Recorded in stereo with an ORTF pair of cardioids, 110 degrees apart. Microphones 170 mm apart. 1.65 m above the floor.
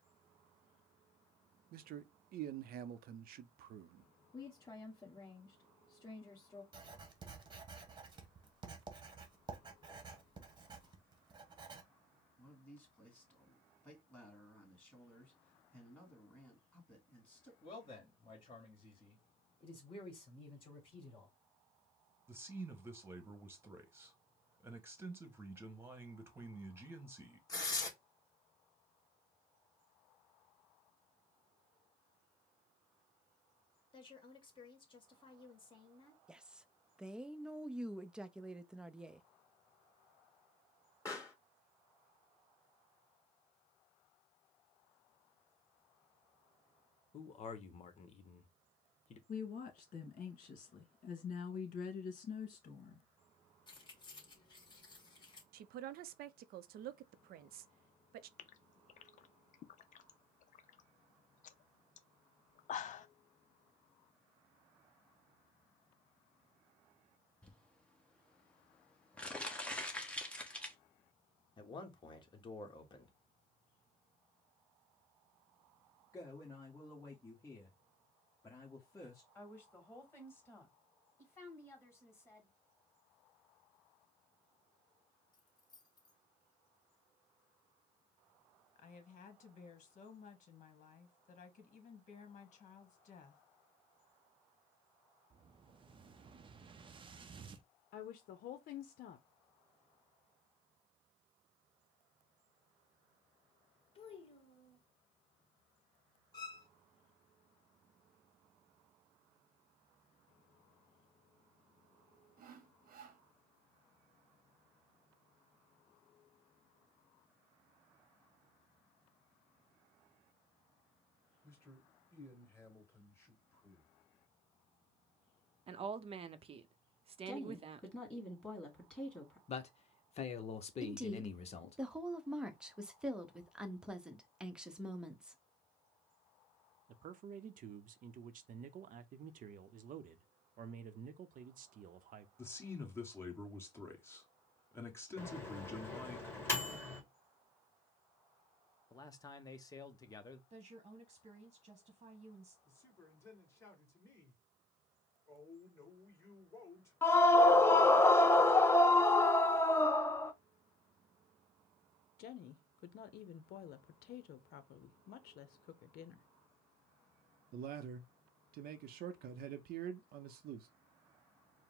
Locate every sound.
1.7 s a man speaking: 65° right, 0.6 m
4.3 s a woman speaking: 20° left, 1.5 m
6.7 s writing: 25° right, 1.1 m
12.4 s a man speaking: 10° left, 2.5 m
17.6 s a man speaking: 35° left, 2 m
19.6 s a man speaking: 35° left, 2 m
22.3 s a man speaking: 15° right, 1.3 m
27.5 s tearing paper: 20° left, 1.9 m
33.9 s a woman speaking: 30° left, 1.9 m
36.3 s a woman speaking: 5° right, 0.5 m
41.0 s a pop: 20° left, 2.5 m
47.1 s a man speaking: 45° left, 1.0 m
49.3 s a woman speaking: 50° left, 1.8 m
53.7 s keys jangling: 30° left, 1.6 m
55.5 s a man speaking: 70° right, 0.6 m
58.4 s a gasp: 50° left, 0.5 m
67.4 s crumpling: 5° left, 1.1 m
71.6 s a man speaking: 30° left, 1.3 m
76.1 s a man speaking: 20° left, 1.3 m
79.3 s a woman speaking: 15° left, 2.5 m
81.2 s a woman speaking: 15° left, 2.5 m
85.3 s keys jangling: 25° left, 2.5 m
88.8 s a woman speaking: 50° left, 1.4 m
95.3 s an explosion: 30° right, 0.6 m
97.9 s a woman speaking: 65° left, 0.7 m
104.0 s a child speaking: 35° left, 1.4 m
106.3 s a violin: 20° left, 2 m
112.4 s sawing: 60° right, 1.0 m
121.4 s a man speaking: 15° left, 2.5 m
125.7 s a woman speaking: 35° right, 0.7 m
127.2 s a woman speaking: 5° left, 2 m
129.5 s a man speaking: 40° left, 0.9 m
130.8 s a woman speaking: 5° right, 0.9 m
136.9 s a man speaking: 55° right, 0.7 m
142.4 s a man speaking: 15° left, 1.4 m
145.2 s a microwave: 15° left, 2 m
148.9 s a man speaking: 25° left, 0.8 m
150.5 s a woman speaking: 35° right, 1.1 m
152.7 s a woman speaking: 15° left, 2 m
157.0 s a scream: 15° left, 0.7 m
162.2 s a woman speaking: 70° left, 0.7 m
167.5 s a man speaking: 65° right, 0.6 m